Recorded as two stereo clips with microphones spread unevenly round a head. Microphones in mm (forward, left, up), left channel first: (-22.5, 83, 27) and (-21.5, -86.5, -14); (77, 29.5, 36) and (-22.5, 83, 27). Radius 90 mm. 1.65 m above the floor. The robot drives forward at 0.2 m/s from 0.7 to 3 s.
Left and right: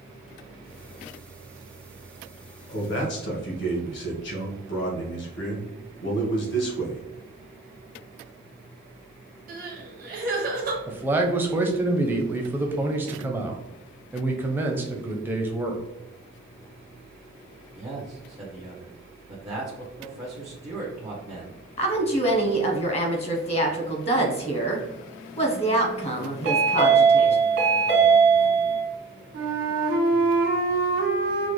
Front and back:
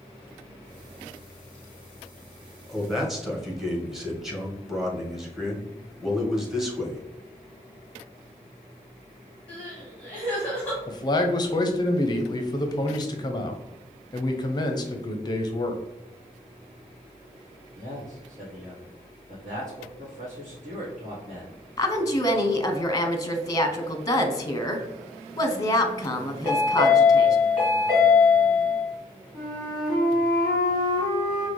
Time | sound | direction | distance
2.7 | a man speaking | 60° left | 1.5 m
9.5 | crying | 95° right | 1.1 m
10.9 | a man speaking | straight ahead | 0.6 m
17.7 | a man speaking | 160° right | 1.3 m
21.8 | a woman speaking | 35° left | 0.8 m
26.4 | a chime | 110° right | 2 m
29.3 | a flute | 110° right | 1.6 m